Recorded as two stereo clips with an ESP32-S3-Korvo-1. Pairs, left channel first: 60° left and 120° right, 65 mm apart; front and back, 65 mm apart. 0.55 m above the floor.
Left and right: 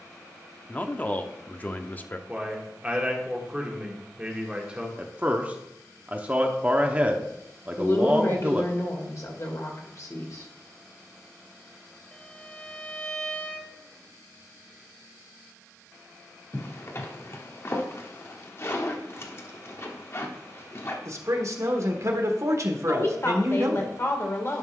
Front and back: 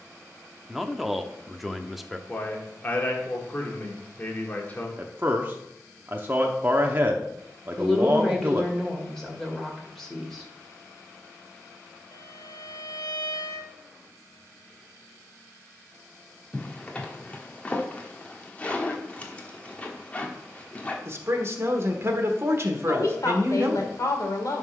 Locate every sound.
0.7 s a man speaking: 95° left, 0.7 m
2.3 s a man speaking: 50° right, 1.7 m
5.0 s a man speaking: 165° right, 0.8 m
7.8 s a woman speaking: 85° left, 2 m
12.1 s a violin: 5° right, 1.1 m
16.5 s a zipper: 60° left, 1.2 m
21.1 s a man speaking: 140° right, 1.4 m
22.9 s a woman speaking: 20° left, 1.7 m